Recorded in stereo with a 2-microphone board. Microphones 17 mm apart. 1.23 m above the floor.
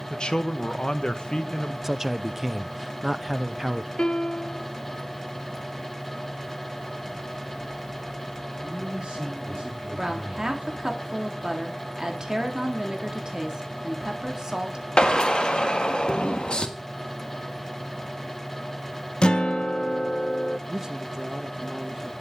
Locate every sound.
0.1 s a man speaking: 65° left (ahead or behind), 1.3 m
1.8 s a man speaking: 20° right (ahead or behind), 0.5 m
4.0 s a piano: 60° left (ahead or behind), 1.7 m
8.6 s a man speaking: 80° right, 3 m
10.0 s a woman speaking: 40° right (ahead or behind), 2 m
15.0 s a drill: 65° left (ahead or behind), 1.4 m
19.2 s a guitar: 65° left (ahead or behind), 0.6 m
20.7 s a man speaking: 35° right (ahead or behind), 1.5 m